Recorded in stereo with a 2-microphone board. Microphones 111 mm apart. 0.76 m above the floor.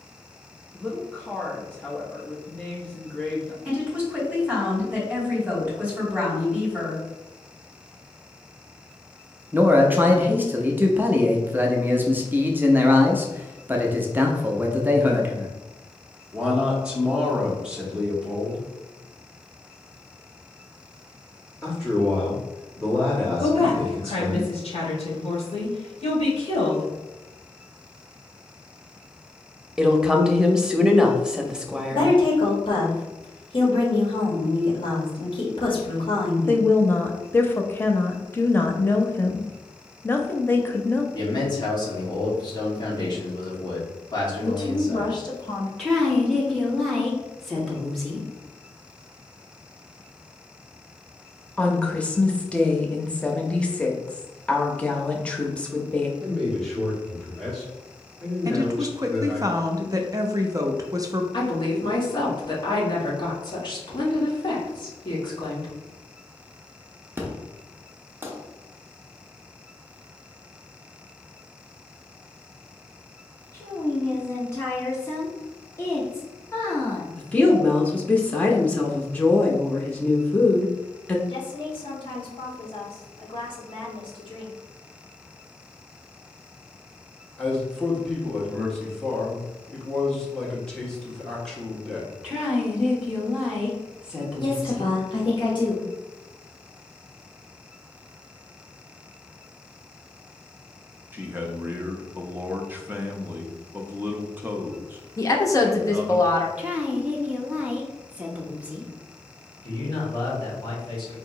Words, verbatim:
Little cards, however, with names engraved on them. And it was quickly found that every vote was for Brownie Beaver. Nora tried hastily to palliate Vladimir's misdeeds in their eyes, but it is doubtful whether they heard her. Why not tomorrow, said Leopold. After a while, the lad asked... Go back, cried Missus Chatterton hoarsely. You'll be killed. It'll come to him soon enough, said the squire. Better take old Puff. He'll bring you home when you get lost and keep Puss from clawing. They will not, therefore cannot, do not know him. Nothing they could know. The immense house on the old stone foundation was of wood, plastered on the inside. The two rushed upon. Try it if you like, said the woozy. On Christmas Day in seventy-six, our gallant troops would be... They made a short address. And it was quickly found that every vote was for... I believe myself that I never got such splendid effects, he exclaimed. Chewing isn't tiresome. It's fun. The field mouse was beside himself with joy over his new food, and... Destiny sometimes proffers us a glass of madness to drink. As for the people at Mercy Farm, it was like a taste of actual death. Try it if you like, said the Yes, Papa, I think I do. She had reared a large family of little toads. The episodes of this um, ballad are... Try it if you like, said the woozy. Do you not love that white-faced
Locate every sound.
0.7 s a woman speaking: 10° left (ahead or behind), 0.7 m
3.6 s a woman speaking: 15° right (ahead or behind), 1.9 m
9.5 s a man speaking: 15° right (ahead or behind), 0.5 m
16.3 s a man speaking: 10° right (ahead or behind), 1.5 m
21.6 s a man speaking: 15° left (ahead or behind), 1.9 m
23.4 s a woman speaking: 65° left (ahead or behind), 1.8 m
29.8 s a woman speaking: 5° right (ahead or behind), 0.6 m
31.9 s a woman speaking: 50° left (ahead or behind), 1.4 m
36.5 s a woman speaking: 20° left (ahead or behind), 0.6 m
41.1 s a man speaking: 40° left (ahead or behind), 1.4 m
44.4 s a woman speaking: 40° left (ahead or behind), 1.0 m
45.8 s a woman speaking: centre (ahead or behind), 1.2 m
51.6 s a woman speaking: 10° left (ahead or behind), 0.7 m
56.2 s a man speaking: 5° left (ahead or behind), 1.7 m
58.5 s a woman speaking: 35° right (ahead or behind), 0.5 m
61.3 s a woman speaking: 40° left (ahead or behind), 1.5 m
67.2 s an explosion: 20° right (ahead or behind), 0.9 m
73.5 s a woman speaking: 25° left (ahead or behind), 0.7 m
77.2 s a woman speaking: 10° left (ahead or behind), 0.6 m
81.3 s a woman speaking: 50° left (ahead or behind), 1.5 m
87.4 s a man speaking: 5° left (ahead or behind), 1.2 m
92.2 s a woman speaking: 10° right (ahead or behind), 1.5 m
94.4 s a woman speaking: 45° left (ahead or behind), 1.0 m
101.1 s a man speaking: 20° right (ahead or behind), 0.7 m
105.2 s a woman speaking: 30° left (ahead or behind), 0.6 m
106.6 s a woman speaking: 15° right (ahead or behind), 0.8 m
109.6 s a man speaking: 40° left (ahead or behind), 1.6 m